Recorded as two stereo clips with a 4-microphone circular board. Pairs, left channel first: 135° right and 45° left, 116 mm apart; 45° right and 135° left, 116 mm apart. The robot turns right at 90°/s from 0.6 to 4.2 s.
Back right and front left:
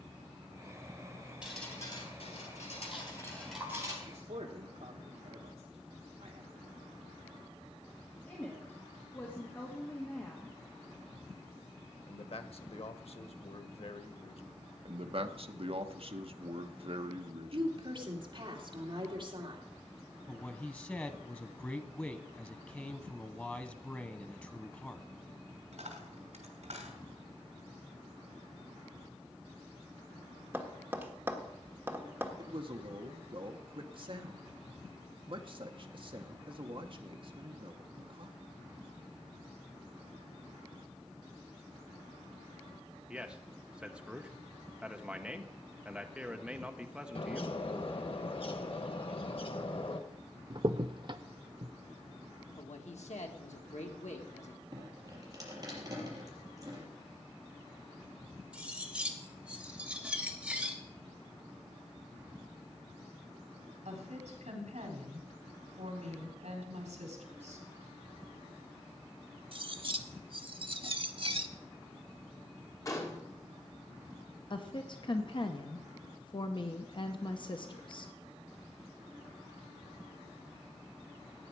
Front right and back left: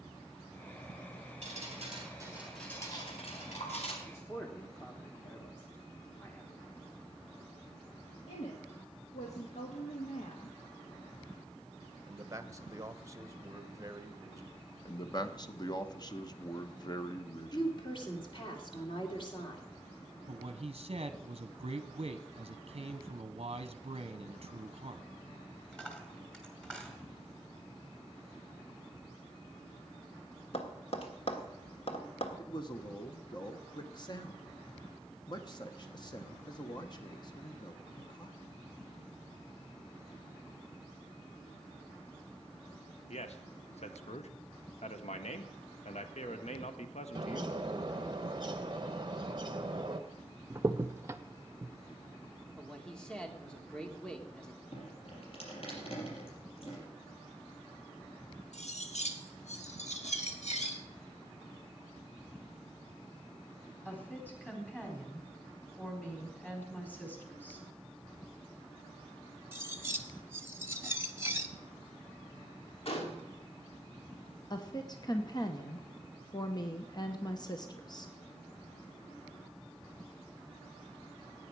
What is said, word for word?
explored the continent carelessly. I have. Emmett, was he elderly man? And the backs of the offices were very rigid. And the backs of the offices were very rigid. Few persons passed on either side. But what he said was of great weight, as it came from a wise brain and a true heart. It was a low, dull, quick sound, much such a sound as a watch makes when you know it in coffee. Yes, said Scrooge, that is my name, and I fear it may not be pleasant to you. But what he said was of great weight, as it a fit companion for me and my sisters. A fit companion for me and my sisters.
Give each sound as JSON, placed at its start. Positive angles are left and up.
{"t": 1.4, "sound": "dripping", "azimuth_deg": 125, "distance_m": 4.0}
{"t": 4.1, "sound": "a man speaking", "azimuth_deg": 15, "distance_m": 1.3}
{"t": 8.3, "sound": "a woman speaking", "azimuth_deg": -65, "distance_m": 1.8}
{"t": 12.1, "sound": "a man speaking", "azimuth_deg": -160, "distance_m": 1.1}
{"t": 14.8, "sound": "a man speaking", "azimuth_deg": 10, "distance_m": 0.9}
{"t": 17.5, "sound": "a woman speaking", "azimuth_deg": 0, "distance_m": 2.5}
{"t": 20.3, "sound": "a man speaking", "azimuth_deg": 150, "distance_m": 0.8}
{"t": 25.7, "sound": "a dropped coin", "azimuth_deg": 40, "distance_m": 3.0}
{"t": 30.5, "sound": "tapping", "azimuth_deg": -25, "distance_m": 1.5}
{"t": 32.4, "sound": "a man speaking", "azimuth_deg": 5, "distance_m": 1.0}
{"t": 43.1, "sound": "a man speaking", "azimuth_deg": -35, "distance_m": 1.1}
{"t": 47.1, "sound": "a bird", "azimuth_deg": -175, "distance_m": 0.9}
{"t": 50.5, "sound": "a crack", "azimuth_deg": 75, "distance_m": 0.6}
{"t": 52.6, "sound": "a man speaking", "azimuth_deg": -125, "distance_m": 1.9}
{"t": 54.7, "sound": "dripping", "azimuth_deg": -15, "distance_m": 5.0}
{"t": 58.5, "sound": "cutlery clinking", "azimuth_deg": -35, "distance_m": 1.5}
{"t": 63.9, "sound": "a woman speaking", "azimuth_deg": 30, "distance_m": 4.0}
{"t": 69.5, "sound": "cutlery clinking", "azimuth_deg": 70, "distance_m": 0.9}
{"t": 72.8, "sound": "a gunshot", "azimuth_deg": -75, "distance_m": 2.0}
{"t": 74.5, "sound": "a woman speaking", "azimuth_deg": -95, "distance_m": 1.0}